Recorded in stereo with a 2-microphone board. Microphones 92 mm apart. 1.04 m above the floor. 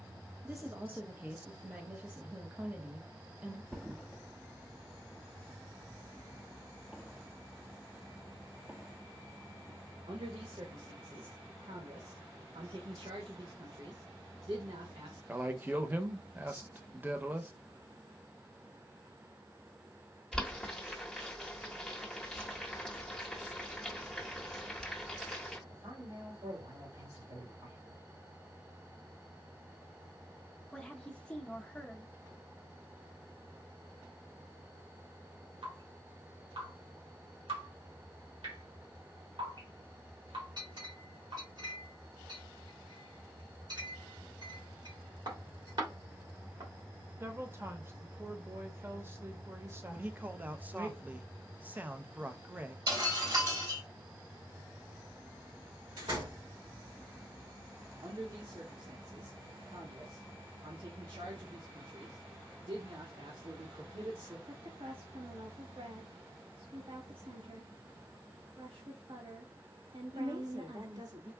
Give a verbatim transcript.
This is also the case with the magnificent Hunnicundi and Under these circumstances, Congress, on taking charge of these countries, did not ask... Shall I kill him? Asked Daedalus. What had he seen or heard? Several times the poor boy fell asleep where he sat. He called out softly. Sound brought Greg. Under these circumstances, Congress, on taking charge of these countries, did not absolutely prohibit slavery. Cook the breast from a loaf of bread, scoop out the center, brush with butter, and brown in the oven. That doesn't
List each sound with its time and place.
0.4 s a woman speaking: 20° right (ahead or behind), 0.9 m
3.7 s a thud: 15° right (ahead or behind), 1.2 m
10.1 s a man speaking: 65° right (ahead or behind), 0.8 m
15.3 s a man speaking: 20° right (ahead or behind), 0.6 m
20.3 s boiling: 5° left (ahead or behind), 1.2 m
25.7 s a man speaking: 45° right (ahead or behind), 2 m
30.7 s a woman speaking: 10° left (ahead or behind), 0.9 m
35.6 s dripping: 60° right (ahead or behind), 1.9 m
40.6 s a clink: 55° right (ahead or behind), 2.5 m
47.2 s a woman speaking: 25° right (ahead or behind), 0.7 m
49.9 s a man speaking: 20° right (ahead or behind), 0.5 m
52.9 s breaking glass: 50° right (ahead or behind), 2.5 m
56.0 s a door slam: 55° right (ahead or behind), 2 m
58.0 s a man speaking: 55° right (ahead or behind), 1.0 m
64.5 s a woman speaking: 75° right (ahead or behind), 1.1 m
70.1 s a woman speaking: 50° right (ahead or behind), 1.4 m